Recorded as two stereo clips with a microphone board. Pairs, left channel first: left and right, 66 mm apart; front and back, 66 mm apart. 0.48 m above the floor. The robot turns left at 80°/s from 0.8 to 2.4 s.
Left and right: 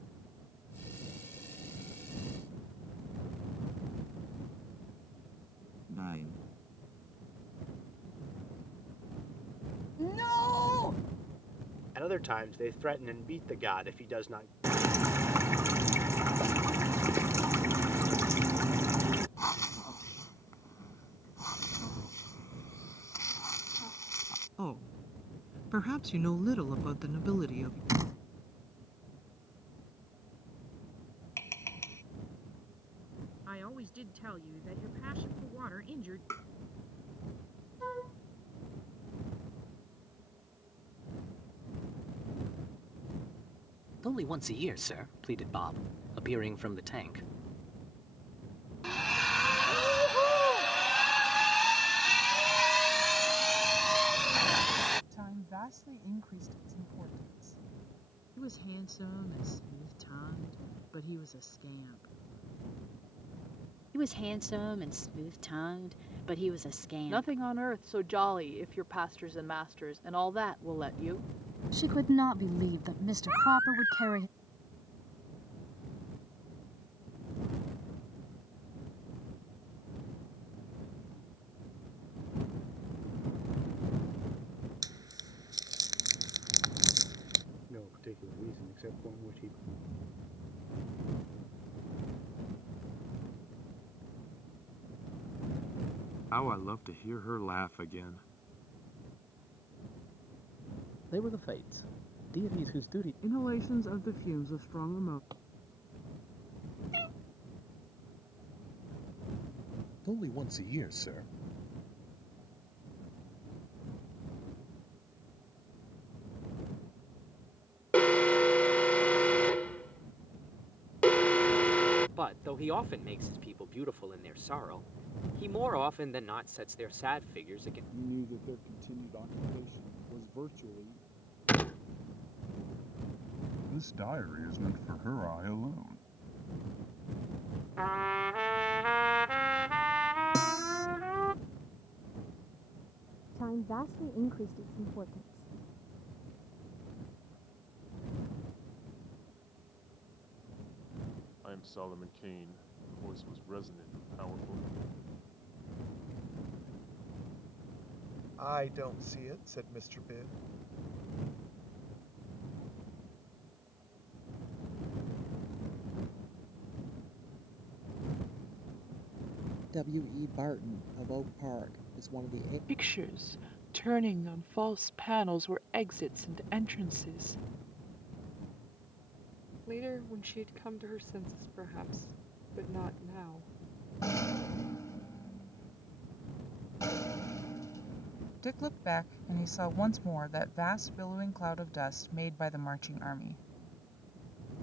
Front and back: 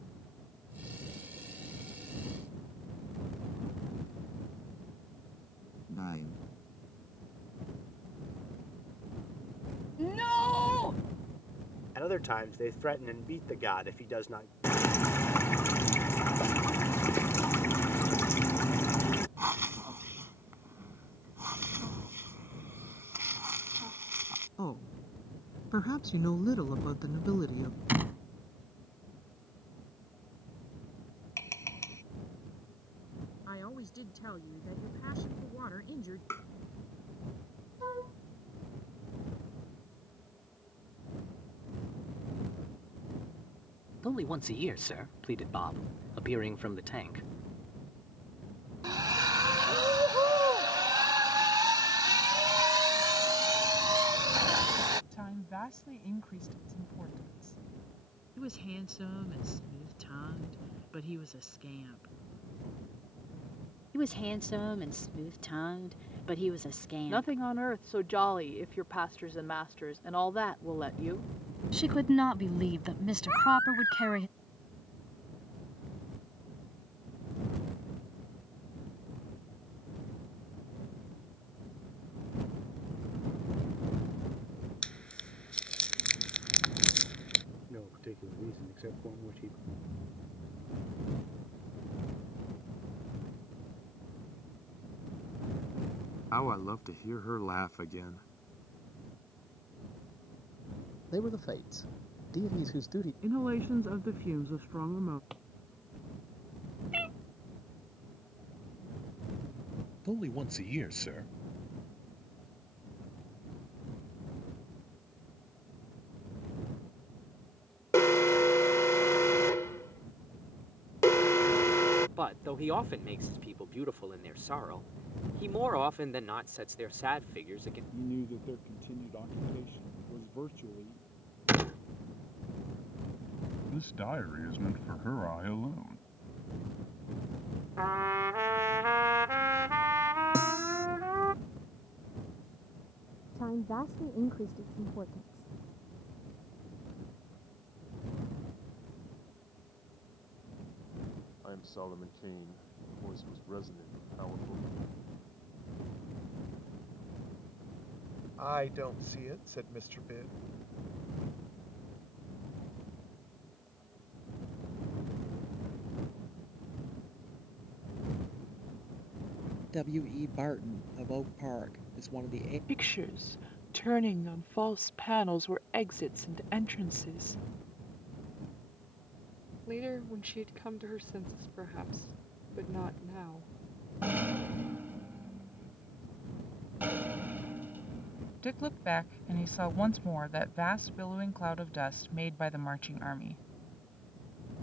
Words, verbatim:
Nine. No! At other times, they threaten and beat the god if he does not. Oh, perhaps you know little about the nobility of... I always did tell you that your passion for water injured... Only once a year, sir, pleaded Bob, appearing from the tank. Time vastly increased its importance. He was handsome and smooth-tongued, but he was a scamp. He was handsome and smooth-tongued, but he was a scamp. Nothing on earth so jolly if you're pastors and masters, and all that will let you. She could not believe that Mister Cropper would carry... No particular reason except one which he... How I love to hear her laugh again. They were the Fates, deities whose duty... Inhalations of the fumes of strong emotion. Only once a year, sir. But, though he often makes his people beautiful in their sorrow, he more often than not sets their sad figures against... He knew that their continued occupation was virtually... This diary is meant for her eye alone. Time vastly increased its importance. I am Solomon Kane. The voice was resonant and powerful. I don't see it, said Mister Bibb. W E Barton of Oak Park is one of the eight pictures turning on false panels were exits and entrances. Later, when she had come to her senses, perhaps, but not now. Dick looked back, and he saw once more that vast billowing cloud of dust made by the marching army.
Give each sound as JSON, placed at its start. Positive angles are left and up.
{"t": 5.9, "sound": "a man speaking", "azimuth_deg": -35}
{"t": 10.0, "sound": "a shout", "azimuth_deg": 70}
{"t": 11.9, "sound": "a man speaking", "azimuth_deg": -30}
{"t": 14.6, "sound": "dripping", "azimuth_deg": -50}
{"t": 19.4, "sound": "breathing", "azimuth_deg": 130}
{"t": 24.6, "sound": "a woman speaking", "azimuth_deg": 0}
{"t": 27.9, "sound": "a door slam", "azimuth_deg": -120}
{"t": 31.4, "sound": "tapping", "azimuth_deg": 45}
{"t": 33.5, "sound": "a woman speaking", "azimuth_deg": -20}
{"t": 36.3, "sound": "tapping", "azimuth_deg": 50}
{"t": 37.8, "sound": "a flute", "azimuth_deg": -175}
{"t": 44.0, "sound": "a man speaking", "azimuth_deg": 15}
{"t": 48.8, "sound": "a splash", "azimuth_deg": 180}
{"t": 55.1, "sound": "a woman speaking", "azimuth_deg": -80}
{"t": 58.4, "sound": "a woman speaking", "azimuth_deg": 100}
{"t": 63.9, "sound": "a woman speaking", "azimuth_deg": -30}
{"t": 67.1, "sound": "a woman speaking", "azimuth_deg": -40}
{"t": 71.7, "sound": "a woman speaking", "azimuth_deg": -100}
{"t": 73.3, "sound": "a baby crying", "azimuth_deg": -40}
{"t": 84.8, "sound": "chewing", "azimuth_deg": -75}
{"t": 87.7, "sound": "a man speaking", "azimuth_deg": -135}
{"t": 89.7, "sound": "a thud", "azimuth_deg": -125}
{"t": 96.3, "sound": "a man speaking", "azimuth_deg": 35}
{"t": 101.1, "sound": "a man speaking", "azimuth_deg": 35}
{"t": 103.2, "sound": "a woman speaking", "azimuth_deg": 125}
{"t": 105.3, "sound": "a drawer", "azimuth_deg": -95}
{"t": 106.9, "sound": "a cat meowing", "azimuth_deg": -110}
{"t": 110.0, "sound": "a man speaking", "azimuth_deg": 80}
{"t": 117.9, "sound": "an alarm", "azimuth_deg": 30}
{"t": 122.2, "sound": "a man speaking", "azimuth_deg": -135}
{"t": 127.9, "sound": "a man speaking", "azimuth_deg": -55}
{"t": 131.5, "sound": "a door slam", "azimuth_deg": 140}
{"t": 133.7, "sound": "a man speaking", "azimuth_deg": -65}
{"t": 137.8, "sound": "a trumpet", "azimuth_deg": -155}
{"t": 140.3, "sound": "a guitar", "azimuth_deg": 125}
{"t": 143.3, "sound": "a woman speaking", "azimuth_deg": 45}
{"t": 151.4, "sound": "a man speaking", "azimuth_deg": 5}
{"t": 158.4, "sound": "a woman speaking", "azimuth_deg": -130}
{"t": 169.7, "sound": "a woman speaking", "azimuth_deg": -90}
{"t": 172.7, "sound": "a woman speaking", "azimuth_deg": -40}
{"t": 179.7, "sound": "a woman speaking", "azimuth_deg": -125}
{"t": 184.0, "sound": "a rattle", "azimuth_deg": 120}
{"t": 188.4, "sound": "a woman speaking", "azimuth_deg": 65}